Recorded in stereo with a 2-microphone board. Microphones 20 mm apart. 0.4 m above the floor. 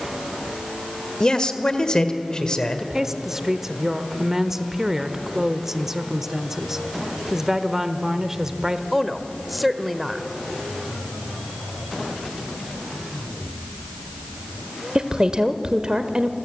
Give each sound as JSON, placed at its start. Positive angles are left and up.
{"t": 1.2, "sound": "a man speaking", "side_deg": 40, "distance_m": 1.6}
{"t": 2.8, "sound": "a woman speaking", "side_deg": -20, "distance_m": 1.0}
{"t": 8.9, "sound": "a woman speaking", "side_deg": -5, "distance_m": 1.1}
{"t": 14.9, "sound": "a woman speaking", "side_deg": -40, "distance_m": 1.1}